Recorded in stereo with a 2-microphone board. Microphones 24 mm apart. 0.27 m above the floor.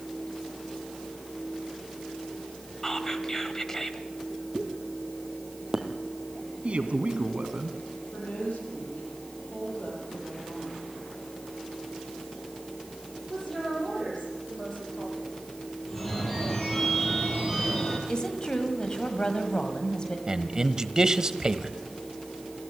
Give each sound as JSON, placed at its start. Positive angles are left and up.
{"t": 2.8, "sound": "whispering", "side_deg": 20, "distance_m": 1.6}
{"t": 4.5, "sound": "a pop", "side_deg": -15, "distance_m": 2.5}
{"t": 6.6, "sound": "a man speaking", "side_deg": -60, "distance_m": 2.5}
{"t": 8.1, "sound": "a woman speaking", "side_deg": 65, "distance_m": 10.0}
{"t": 13.3, "sound": "a woman speaking", "side_deg": 20, "distance_m": 9.0}
{"t": 15.9, "sound": "a phone ringing", "side_deg": 20, "distance_m": 5.0}
{"t": 18.1, "sound": "a woman speaking", "side_deg": 35, "distance_m": 1.8}
{"t": 20.3, "sound": "a man speaking", "side_deg": -30, "distance_m": 1.0}